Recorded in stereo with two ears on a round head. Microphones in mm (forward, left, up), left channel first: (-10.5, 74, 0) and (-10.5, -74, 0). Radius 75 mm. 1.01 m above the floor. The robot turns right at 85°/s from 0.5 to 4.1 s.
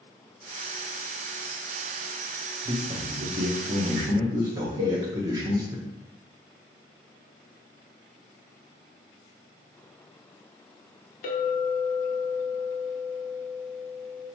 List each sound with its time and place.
2.6 s a man speaking: 150° right, 0.7 m; by 5.8 s 30° right, 0.7 m
4.8 s a cowbell: 40° right (ahead or behind), 1.0 m
11.2 s a clink: 60° left (ahead or behind), 0.9 m